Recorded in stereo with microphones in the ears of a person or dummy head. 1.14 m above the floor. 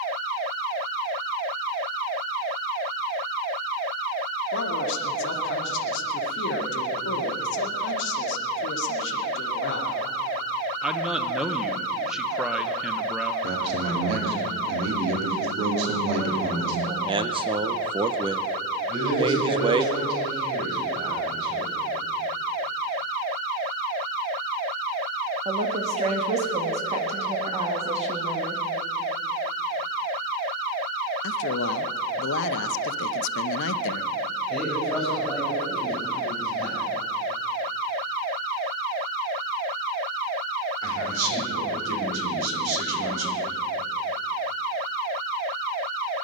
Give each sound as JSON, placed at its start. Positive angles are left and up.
{"t": 4.5, "sound": "a man speaking", "side_deg": 65, "distance_m": 1.8}
{"t": 10.8, "sound": "a man speaking", "side_deg": -5, "distance_m": 0.9}
{"t": 13.4, "sound": "a man speaking", "side_deg": -60, "distance_m": 2.5}
{"t": 17.1, "sound": "a man speaking", "side_deg": -20, "distance_m": 0.7}
{"t": 18.9, "sound": "a man speaking", "side_deg": -45, "distance_m": 7.5}
{"t": 25.4, "sound": "a woman speaking", "side_deg": -30, "distance_m": 1.8}
{"t": 31.2, "sound": "a man speaking", "side_deg": 60, "distance_m": 0.7}
{"t": 34.5, "sound": "a man speaking", "side_deg": 5, "distance_m": 6.5}
{"t": 40.8, "sound": "a man speaking", "side_deg": -80, "distance_m": 4.0}